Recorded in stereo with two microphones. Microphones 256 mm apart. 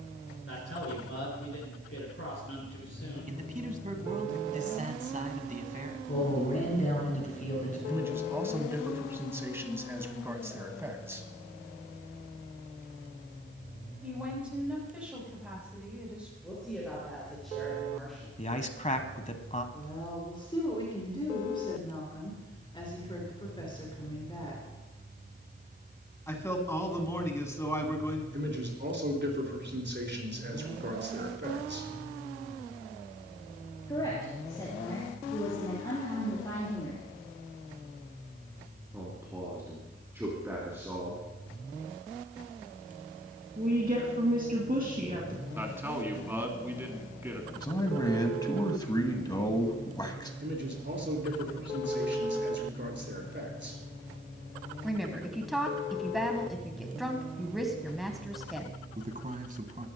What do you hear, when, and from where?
0.5 s a man speaking: 55° left (ahead or behind), 3.5 m
3.3 s a man speaking: 30° right (ahead or behind), 1.5 m
6.1 s a man speaking: 30° left (ahead or behind), 7 m
7.9 s a man speaking: 10° right (ahead or behind), 1.4 m
14.0 s a woman speaking: 5° right (ahead or behind), 6 m
16.4 s a woman speaking: centre (ahead or behind), 3.5 m
18.4 s a man speaking: 30° left (ahead or behind), 1.1 m
19.7 s a woman speaking: 20° left (ahead or behind), 3.5 m
26.3 s a man speaking: 10° left (ahead or behind), 1.8 m
28.3 s a man speaking: 45° right (ahead or behind), 3 m
33.9 s a woman speaking: 15° left (ahead or behind), 4 m
38.9 s a man speaking: 10° right (ahead or behind), 3 m
43.6 s a woman speaking: 35° right (ahead or behind), 2 m
45.5 s a man speaking: 10° right (ahead or behind), 2 m
47.5 s a man speaking: 15° left (ahead or behind), 1.4 m
50.4 s a man speaking: 45° right (ahead or behind), 3.5 m
54.8 s a woman speaking: centre (ahead or behind), 1.1 m
59.0 s a man speaking: 30° right (ahead or behind), 1.3 m